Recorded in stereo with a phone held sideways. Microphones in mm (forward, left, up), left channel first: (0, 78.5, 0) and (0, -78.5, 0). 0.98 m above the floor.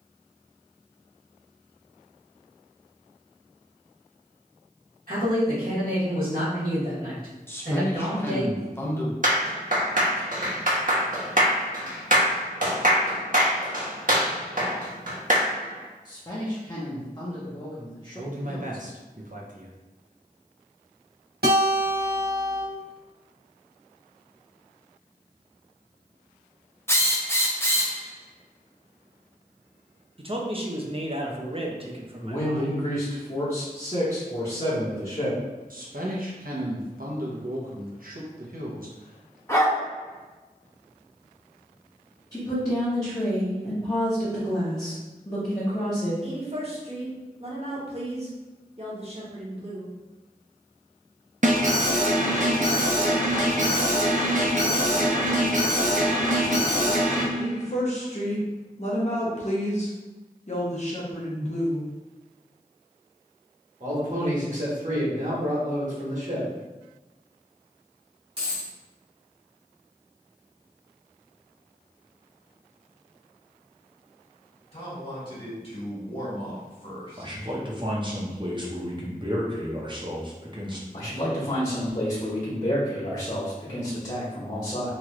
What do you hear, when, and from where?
5.1 s a man speaking: 65° right (ahead or behind), 1.3 m
7.5 s a man speaking: 15° left (ahead or behind), 0.6 m
9.2 s a clap: 55° right (ahead or behind), 1.1 m
16.1 s a man speaking: 25° left (ahead or behind), 0.7 m
18.1 s a man speaking: 55° right (ahead or behind), 0.6 m
21.4 s a guitar: 75° right (ahead or behind), 1.4 m
26.9 s a drill: 15° left (ahead or behind), 0.6 m
30.2 s a man speaking: 35° right (ahead or behind), 0.5 m
32.2 s a man speaking: 35° left (ahead or behind), 0.8 m
35.7 s a man speaking: 65° right (ahead or behind), 0.8 m
39.5 s a dog barking: 20° left (ahead or behind), 0.9 m
42.3 s a woman speaking: 20° left (ahead or behind), 0.9 m
46.2 s a woman speaking: 40° right (ahead or behind), 0.9 m
51.4 s an alarm: 50° right (ahead or behind), 0.6 m
57.4 s a woman speaking: 45° left (ahead or behind), 0.9 m
63.8 s a man speaking: 50° right (ahead or behind), 1.3 m
68.4 s a dropped coin: 35° right (ahead or behind), 1.3 m
74.7 s a man speaking: 35° left (ahead or behind), 1.5 m
77.2 s a man speaking: 30° right (ahead or behind), 0.7 m
80.9 s a man speaking: 40° left (ahead or behind), 1.3 m